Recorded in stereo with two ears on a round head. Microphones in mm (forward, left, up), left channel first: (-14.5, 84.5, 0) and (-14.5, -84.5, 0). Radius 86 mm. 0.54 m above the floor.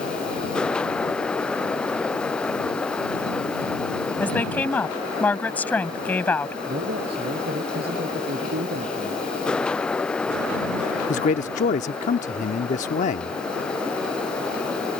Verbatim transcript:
As they came up, Margaret's strength gave out. His greatest joys have come to him in this way.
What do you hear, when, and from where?
4.2 s a woman speaking: 10° left (ahead or behind)
6.7 s a man speaking: 60° right (ahead or behind)
11.1 s a man speaking: 40° left (ahead or behind)